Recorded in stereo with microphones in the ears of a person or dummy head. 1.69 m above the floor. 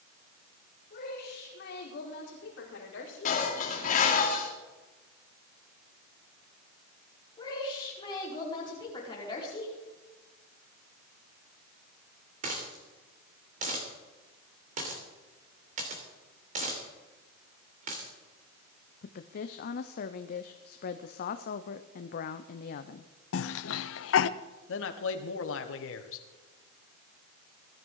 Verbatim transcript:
Wish my gold mounted paper cutter, Darcy. Wish my gold mounted paper cutter, Darcy. Put the fish on a serving dish, spread the sauce over it, and brown in the oven. Then I played more lively airs.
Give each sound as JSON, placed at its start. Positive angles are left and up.
{"t": 0.9, "sound": "a woman speaking", "side_deg": 55, "distance_m": 4.5}
{"t": 3.2, "sound": "dishes clattering", "side_deg": 45, "distance_m": 2.5}
{"t": 7.4, "sound": "a woman speaking", "side_deg": 25, "distance_m": 5.0}
{"t": 12.4, "sound": "a dropped coin", "side_deg": -45, "distance_m": 3.0}
{"t": 19.0, "sound": "a woman speaking", "side_deg": 50, "distance_m": 0.7}
{"t": 23.3, "sound": "a cough", "side_deg": 80, "distance_m": 0.7}
{"t": 24.7, "sound": "a man speaking", "side_deg": 80, "distance_m": 1.4}